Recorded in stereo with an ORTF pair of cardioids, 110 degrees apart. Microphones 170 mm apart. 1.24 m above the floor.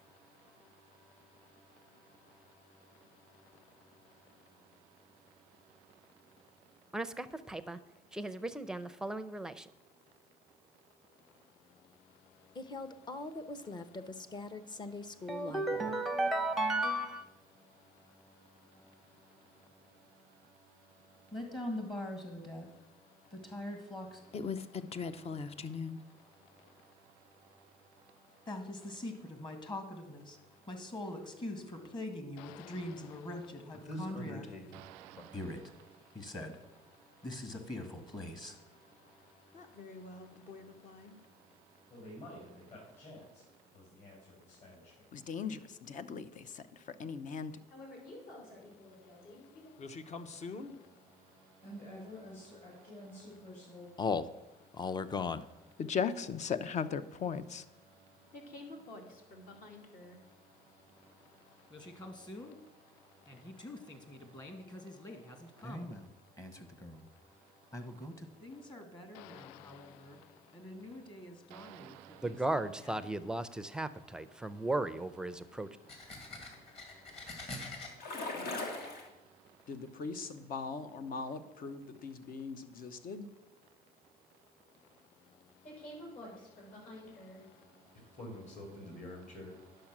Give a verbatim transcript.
On a scrap of paper, she has written down the following relation. It held all that was left of a scattered Sunday school library. Let down the bars, O death, the tired flocks. It was a dreadful afternoon. That is the secret of my talkativeness, my sole excuse for plaguing you with the dreams of a wretched hypochondriac. Spirit, he said, this is a fearful place. Not very well, the boy replied. Well, they might if they got the chance, was the answer of the Spanish king. It was dangerous, deadly, they said, for any man to... However, you folks are equally guilty. Will she come soon? And ever as Sir Ector and Sir Percival... All. All are gone. The Jacksons said have their points. There came a voice from behind her. Will she come soon? And he too thinks me to blame because his lady hasn't come. Very well, answered the girl. I will go to... Things are better now, however, and a new day is dawning. The guards thought he had lost his appetite from worry over his approach. Did the priests of Baal or Moloch prove that these beings existed? There came a voice from behind her. He flung himself into the armchair.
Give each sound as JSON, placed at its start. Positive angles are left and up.
{"t": 6.9, "sound": "a woman speaking", "azimuth_deg": -5, "distance_m": 0.6}
{"t": 12.6, "sound": "a woman speaking", "azimuth_deg": 25, "distance_m": 0.9}
{"t": 15.3, "sound": "a ringtone", "azimuth_deg": 0, "distance_m": 0.7}
{"t": 21.3, "sound": "a woman speaking", "azimuth_deg": 25, "distance_m": 1.7}
{"t": 24.3, "sound": "a woman speaking", "azimuth_deg": 40, "distance_m": 0.7}
{"t": 28.5, "sound": "a woman speaking", "azimuth_deg": 25, "distance_m": 1.9}
{"t": 33.7, "sound": "a man speaking", "azimuth_deg": 45, "distance_m": 2.5}
{"t": 35.3, "sound": "a man speaking", "azimuth_deg": 25, "distance_m": 1.6}
{"t": 39.5, "sound": "a woman speaking", "azimuth_deg": 50, "distance_m": 1.6}
{"t": 41.9, "sound": "a man speaking", "azimuth_deg": 45, "distance_m": 5.5}
{"t": 45.1, "sound": "a woman speaking", "azimuth_deg": 50, "distance_m": 0.7}
{"t": 47.7, "sound": "a woman speaking", "azimuth_deg": 65, "distance_m": 5.5}
{"t": 49.8, "sound": "a man speaking", "azimuth_deg": 40, "distance_m": 1.0}
{"t": 51.6, "sound": "a woman speaking", "azimuth_deg": 45, "distance_m": 5.5}
{"t": 54.0, "sound": "a man speaking", "azimuth_deg": 25, "distance_m": 0.6}
{"t": 55.8, "sound": "a woman speaking", "azimuth_deg": 45, "distance_m": 0.6}
{"t": 58.3, "sound": "a woman speaking", "azimuth_deg": 55, "distance_m": 2.5}
{"t": 61.7, "sound": "a man speaking", "azimuth_deg": 25, "distance_m": 2.0}
{"t": 65.6, "sound": "a man speaking", "azimuth_deg": 20, "distance_m": 1.3}
{"t": 68.4, "sound": "a woman speaking", "azimuth_deg": 25, "distance_m": 2.0}
{"t": 72.2, "sound": "a man speaking", "azimuth_deg": -5, "distance_m": 0.5}
{"t": 75.9, "sound": "breathing", "azimuth_deg": 35, "distance_m": 2.5}
{"t": 78.0, "sound": "a splash", "azimuth_deg": 65, "distance_m": 2.0}
{"t": 79.7, "sound": "a woman speaking", "azimuth_deg": 60, "distance_m": 1.1}
{"t": 85.6, "sound": "a woman speaking", "azimuth_deg": 55, "distance_m": 6.5}
{"t": 88.0, "sound": "a man speaking", "azimuth_deg": 45, "distance_m": 4.0}